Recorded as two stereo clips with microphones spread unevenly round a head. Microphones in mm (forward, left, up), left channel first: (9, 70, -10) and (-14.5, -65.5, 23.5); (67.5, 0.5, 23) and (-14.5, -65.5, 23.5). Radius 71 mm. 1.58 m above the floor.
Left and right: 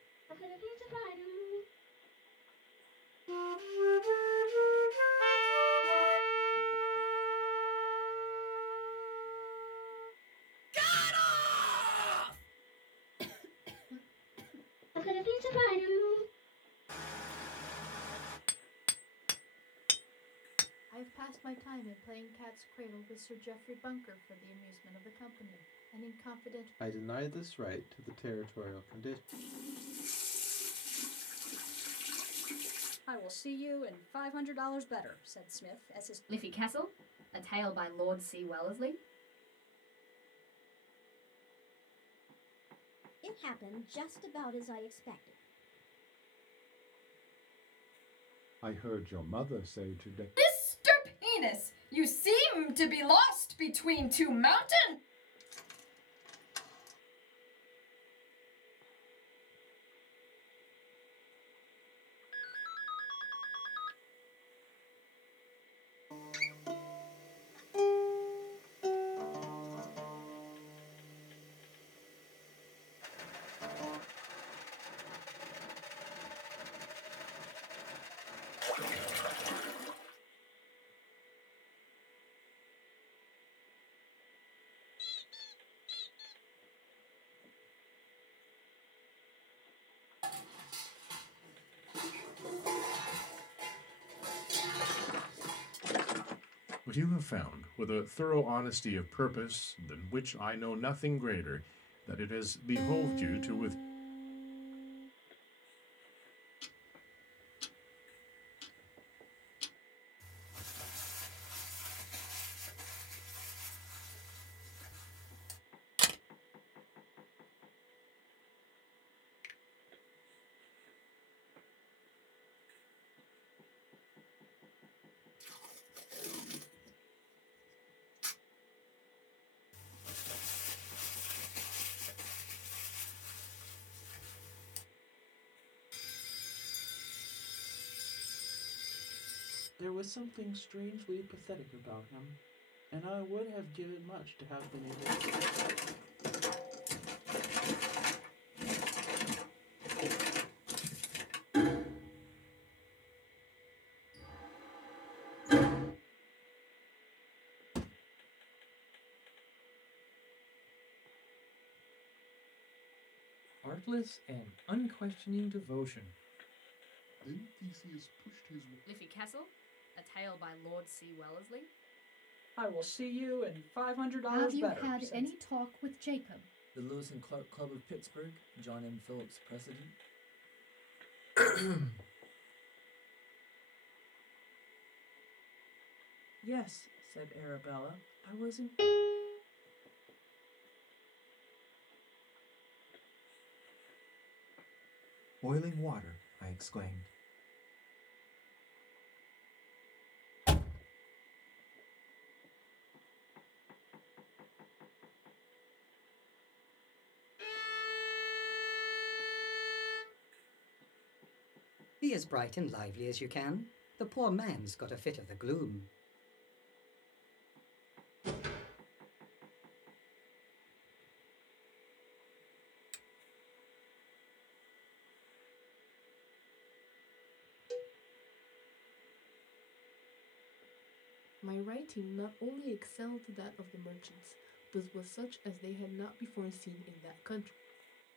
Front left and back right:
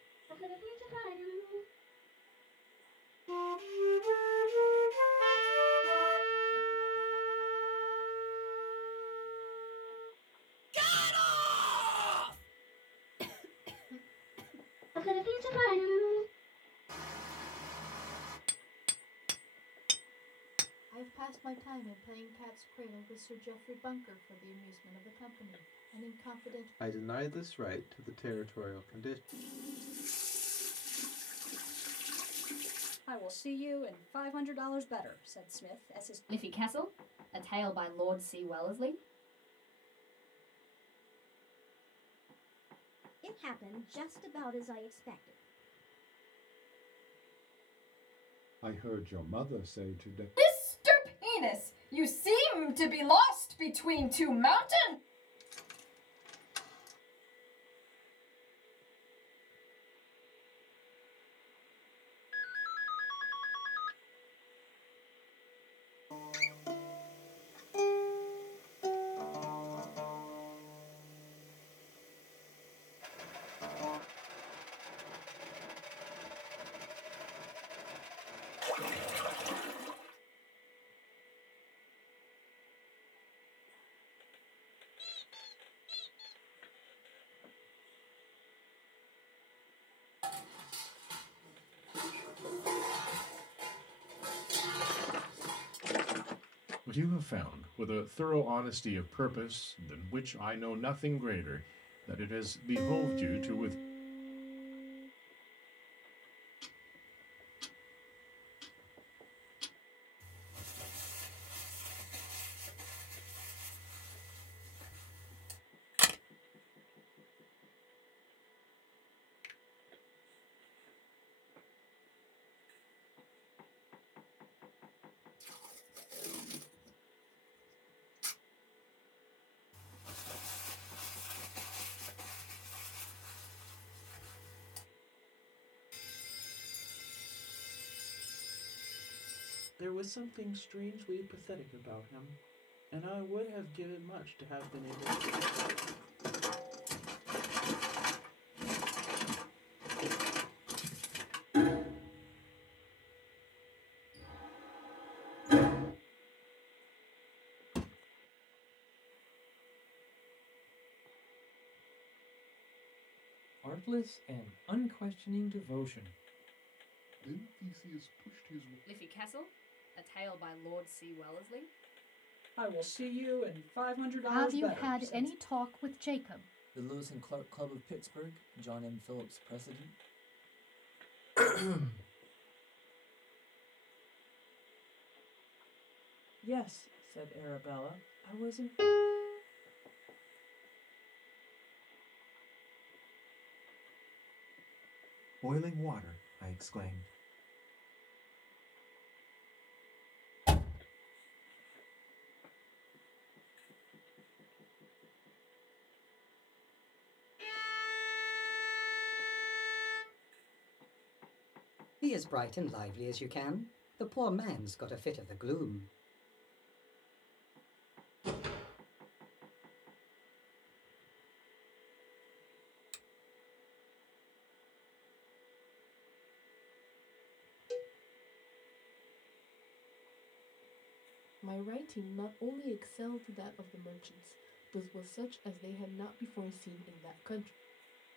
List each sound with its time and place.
0.3 s singing: 175° right, 0.9 m
3.3 s a flute: 140° right, 1.0 m
5.2 s a trumpet: 150° right, 0.7 m
10.7 s a shout: 115° right, 1.3 m
13.2 s a cough: 170° right, 1.0 m
14.9 s singing: 120° left, 0.9 m
16.9 s crushing: 165° left, 1.0 m
18.5 s hammering: 170° left, 0.6 m
20.9 s a woman speaking: 155° left, 1.3 m
26.8 s a man speaking: 20° left, 0.5 m
29.3 s a running tap: 30° left, 0.8 m
33.1 s a woman speaking: 55° left, 0.6 m
36.3 s a woman speaking: 115° right, 0.9 m
43.2 s a woman speaking: 135° left, 0.5 m
48.6 s a man speaking: 175° right, 0.5 m
50.4 s a shout: 105° left, 0.8 m
55.4 s keys jangling: 10° left, 0.6 m
62.3 s a ringtone: 35° left, 0.5 m
66.1 s a guitar: 15° right, 0.7 m
73.0 s a rattle: 155° left, 1.1 m
78.6 s a splash: 150° left, 0.9 m
85.0 s a squeak: 75° left, 0.7 m
90.2 s dishes clattering: 120° right, 0.7 m
94.8 s footsteps: 135° left, 1.8 m; by 96.8 s 5° left, 1.6 m
96.9 s a man speaking: 155° left, 0.7 m
102.8 s a guitar: 130° left, 1.3 m
106.6 s ticking: 130° left, 0.8 m
110.2 s crumpling: 170° left, 1.2 m
116.0 s a camera shutter: 80° right, 0.7 m
119.4 s a finger snap: 50° left, 0.8 m
125.4 s tape being pulled: 155° right, 1.2 m
129.7 s crumpling: 120° left, 0.6 m
135.9 s a bell: 65° left, 0.5 m
139.8 s a woman speaking: 160° right, 1.0 m
144.6 s a drawer: 120° left, 1.0 m
151.5 s hammering: 175° left, 1.2 m
157.8 s a thud: 55° right, 1.1 m
163.6 s a man speaking: 85° left, 0.9 m
167.2 s a man speaking: 145° left, 0.9 m
168.9 s a woman speaking: 65° left, 0.7 m
172.6 s a woman speaking: 175° right, 1.3 m
174.3 s a woman speaking: 65° right, 0.6 m
176.8 s a man speaking: 105° right, 0.8 m
181.4 s throat clearing: 105° left, 1.1 m
186.4 s a woman speaking: 90° left, 1.0 m
188.8 s a piano: 105° left, 1.0 m
195.4 s a man speaking: 145° left, 0.7 m
200.5 s a door slam: 165° left, 1.7 m
207.4 s a violin: 80° left, 0.9 m
212.0 s a man speaking: 90° left, 0.6 m
218.2 s a whoosh: 120° right, 1.3 m
222.9 s a finger snap: 115° right, 1.1 m
227.7 s a cowbell: 50° right, 0.6 m
231.4 s a woman speaking: 95° left, 0.8 m